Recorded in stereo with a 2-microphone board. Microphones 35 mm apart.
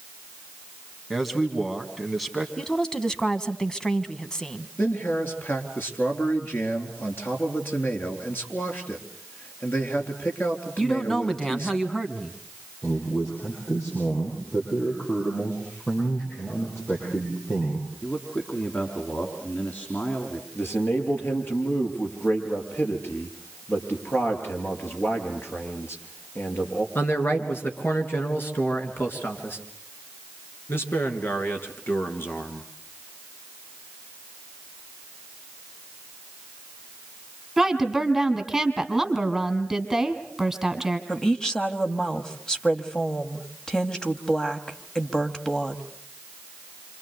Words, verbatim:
As we walked, and especially... You told us to describe something strange we had seen. Then Harris packed the strawberry jam on top of a tomato and squashed it, and they had to pick out the tomato... You don't know, Madame, how you heard me. And it was at this moment that there occurred a most strange and unexpected thing. He looked quickly about the walk, and then a smile... This enabled him to move with great rapidity, but deprived him of his wagon trains and of all... On their right was the corner general store and post office. Miss Berengaria took Durham's arm. Tried to burn down the camp at Lumber Run, did they? Burst out Jerry. From each side of the mouth spread foam, tinged with black and burnt blood.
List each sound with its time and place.
1.1 s a man speaking: 5° left (ahead or behind), 2 m
2.6 s a woman speaking: 15° left (ahead or behind), 1.5 m
4.8 s a man speaking: 60° left (ahead or behind), 4 m
10.8 s a man speaking: 15° left (ahead or behind), 2 m
12.8 s a man speaking: 60° left (ahead or behind), 8 m
18.0 s a man speaking: 50° left (ahead or behind), 3 m
20.6 s a man speaking: 70° left (ahead or behind), 5.5 m
26.9 s a man speaking: 65° left (ahead or behind), 3.5 m
30.7 s a man speaking: 70° left (ahead or behind), 3 m
37.6 s a woman speaking: 5° right (ahead or behind), 1.8 m
41.1 s a woman speaking: 15° left (ahead or behind), 1.5 m